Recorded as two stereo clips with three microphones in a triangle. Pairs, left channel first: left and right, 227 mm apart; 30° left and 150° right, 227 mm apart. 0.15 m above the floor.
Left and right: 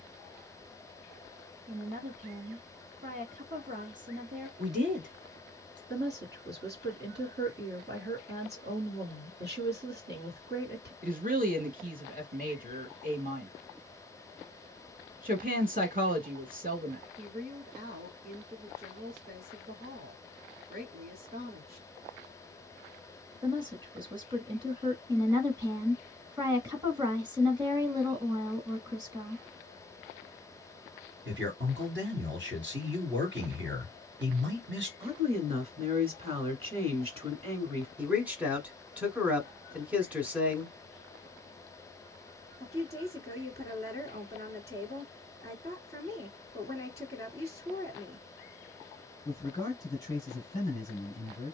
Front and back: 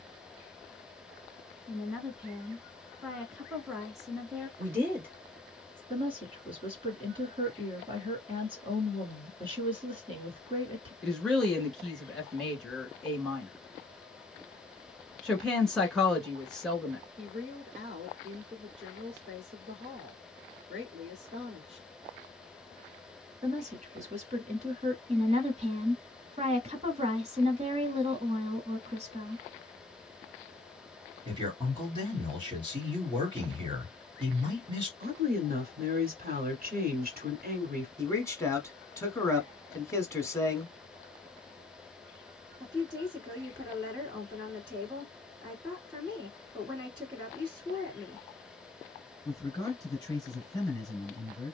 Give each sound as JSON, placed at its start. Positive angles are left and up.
{"t": 1.7, "sound": "a woman speaking", "azimuth_deg": -60, "distance_m": 2.0}
{"t": 4.6, "sound": "a woman speaking", "azimuth_deg": -70, "distance_m": 2.0}
{"t": 5.9, "sound": "a woman speaking", "azimuth_deg": -90, "distance_m": 2.5}
{"t": 11.0, "sound": "a woman speaking", "azimuth_deg": -60, "distance_m": 1.6}
{"t": 17.2, "sound": "a woman speaking", "azimuth_deg": -125, "distance_m": 1.6}
{"t": 23.4, "sound": "a woman speaking", "azimuth_deg": -140, "distance_m": 1.4}
{"t": 25.1, "sound": "a woman speaking", "azimuth_deg": -145, "distance_m": 1.4}
{"t": 31.2, "sound": "a man speaking", "azimuth_deg": -85, "distance_m": 2.5}
{"t": 35.0, "sound": "a woman speaking", "azimuth_deg": -140, "distance_m": 1.5}
{"t": 38.0, "sound": "a man speaking", "azimuth_deg": -20, "distance_m": 1.0}
{"t": 42.6, "sound": "a woman speaking", "azimuth_deg": -85, "distance_m": 2.0}
{"t": 49.2, "sound": "a man speaking", "azimuth_deg": 55, "distance_m": 1.7}